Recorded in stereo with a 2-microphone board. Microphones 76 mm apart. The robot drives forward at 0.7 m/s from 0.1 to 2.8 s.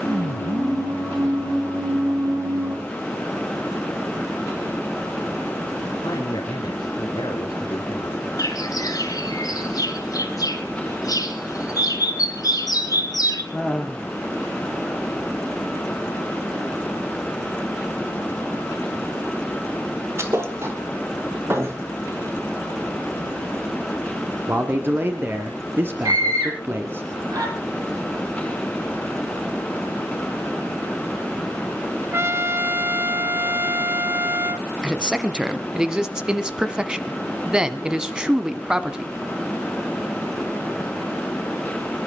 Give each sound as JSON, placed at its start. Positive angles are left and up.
{"t": 5.9, "sound": "a man speaking", "side_deg": 60, "distance_m": 2.5}
{"t": 8.4, "sound": "a bird", "side_deg": 55, "distance_m": 2.0}
{"t": 13.5, "sound": "laughter", "side_deg": 10, "distance_m": 1.5}
{"t": 20.2, "sound": "a thud", "side_deg": -35, "distance_m": 1.7}
{"t": 24.5, "sound": "a man speaking", "side_deg": -30, "distance_m": 1.5}
{"t": 26.0, "sound": "a scream", "side_deg": -65, "distance_m": 6.5}
{"t": 32.1, "sound": "a trumpet", "side_deg": -35, "distance_m": 0.8}
{"t": 34.8, "sound": "a man speaking", "side_deg": -10, "distance_m": 1.1}